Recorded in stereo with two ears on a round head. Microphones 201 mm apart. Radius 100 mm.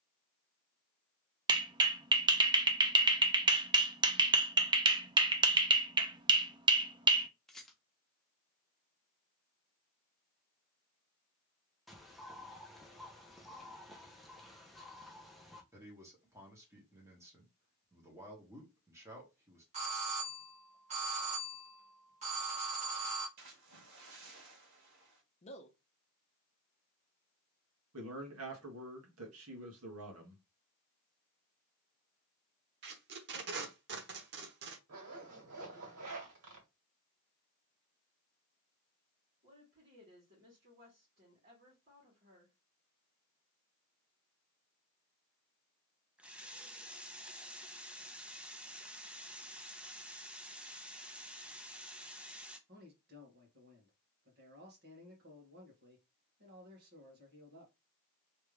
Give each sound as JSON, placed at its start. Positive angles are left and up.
{"t": 1.5, "sound": "a clap", "side_deg": -20, "distance_m": 0.5}
{"t": 7.5, "sound": "a rattle", "side_deg": 5, "distance_m": 1.0}
{"t": 11.9, "sound": "a bird", "side_deg": 0, "distance_m": 0.8}
{"t": 15.7, "sound": "a man speaking", "side_deg": -15, "distance_m": 1.9}
{"t": 19.7, "sound": "a doorbell", "side_deg": -30, "distance_m": 2.0}
{"t": 23.4, "sound": "a splash", "side_deg": -60, "distance_m": 1.8}
{"t": 25.4, "sound": "a man speaking", "side_deg": 30, "distance_m": 0.8}
{"t": 27.9, "sound": "a man speaking", "side_deg": -65, "distance_m": 1.5}
{"t": 32.8, "sound": "tape being pulled", "side_deg": -50, "distance_m": 0.9}
{"t": 34.9, "sound": "a zipper", "side_deg": -75, "distance_m": 2.0}
{"t": 39.4, "sound": "a woman speaking", "side_deg": -45, "distance_m": 2.5}
{"t": 46.2, "sound": "a running tap", "side_deg": -5, "distance_m": 0.6}
{"t": 52.7, "sound": "a man speaking", "side_deg": -45, "distance_m": 1.9}